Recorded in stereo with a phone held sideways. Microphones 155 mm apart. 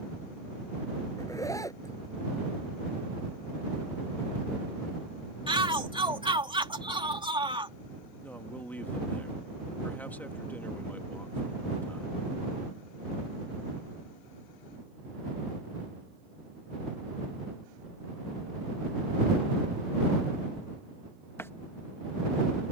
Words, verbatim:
Ow! Ow! Ow! Ow! Ow! Ow! No, we'll leave them there. Perhaps after dinner we might walk for a little time.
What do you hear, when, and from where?
1.2 s a zipper: 20° left (ahead or behind)
5.5 s a shout: 35° right (ahead or behind)
8.2 s a man speaking: 10° left (ahead or behind)
21.4 s a running tap: 15° left (ahead or behind)